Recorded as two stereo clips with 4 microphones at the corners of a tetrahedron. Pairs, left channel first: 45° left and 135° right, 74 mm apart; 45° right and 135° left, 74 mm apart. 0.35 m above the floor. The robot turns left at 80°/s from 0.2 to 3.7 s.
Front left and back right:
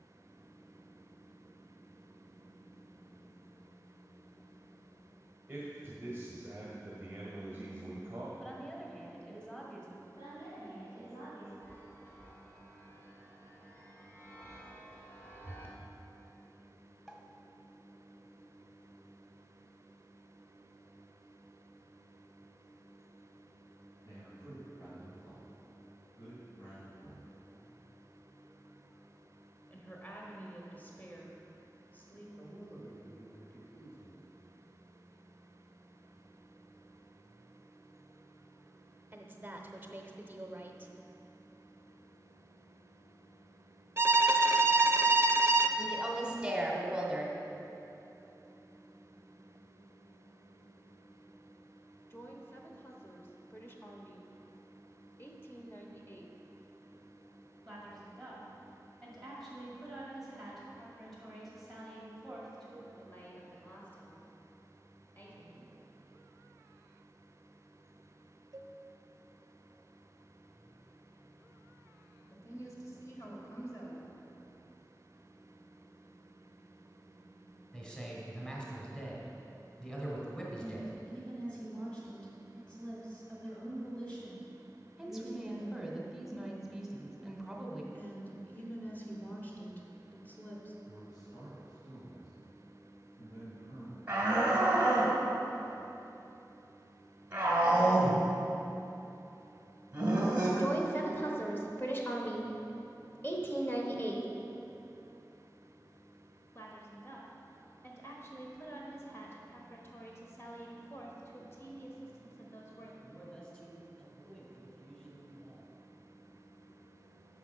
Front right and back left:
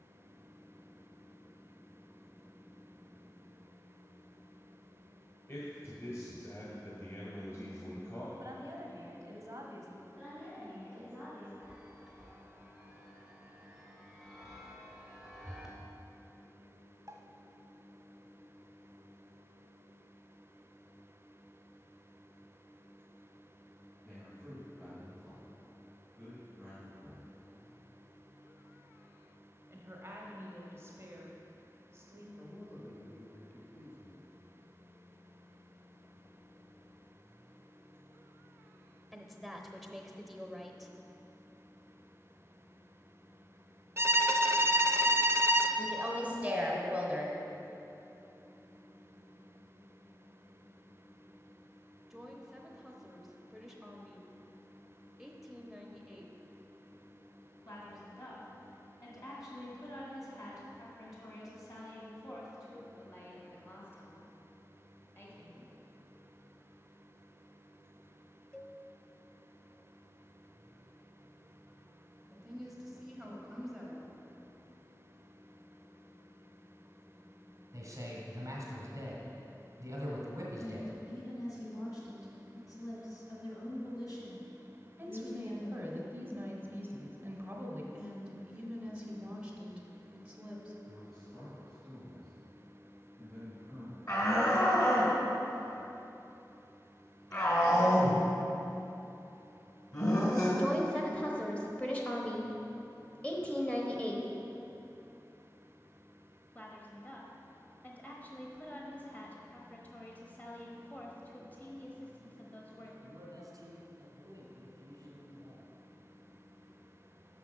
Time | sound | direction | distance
5.5 | a man speaking | 80° right | 1.6 m
8.4 | a woman speaking | 120° left | 1.5 m
10.2 | a woman speaking | 25° left | 2.5 m
11.6 | a chime | 55° left | 1.5 m
17.1 | a pop | 130° left | 1.1 m
24.0 | a man speaking | 40° left | 3 m
29.7 | a woman speaking | 100° left | 1.2 m
32.4 | a man speaking | 5° right | 2 m
39.1 | a woman speaking | 135° right | 0.9 m
44.0 | a violin | 175° left | 0.5 m
45.8 | a woman speaking | 165° left | 1.2 m
52.1 | a woman speaking | 55° left | 1.0 m
57.6 | a woman speaking | 45° right | 2 m
62.9 | a woman speaking | 5° right | 1.9 m
68.5 | a cowbell | 120° right | 0.7 m
72.3 | a woman speaking | 50° left | 1.8 m
77.7 | a man speaking | 120° left | 1.6 m
80.6 | a woman speaking | 30° right | 2 m
85.0 | a woman speaking | 140° left | 1.3 m
87.9 | a woman speaking | 75° left | 1.4 m
90.8 | a man speaking | 45° left | 3 m
94.1 | a shout | 70° right | 2 m
100.6 | a woman speaking | 15° left | 1.2 m
106.5 | a woman speaking | 10° left | 1.1 m
113.0 | a man speaking | 115° left | 2 m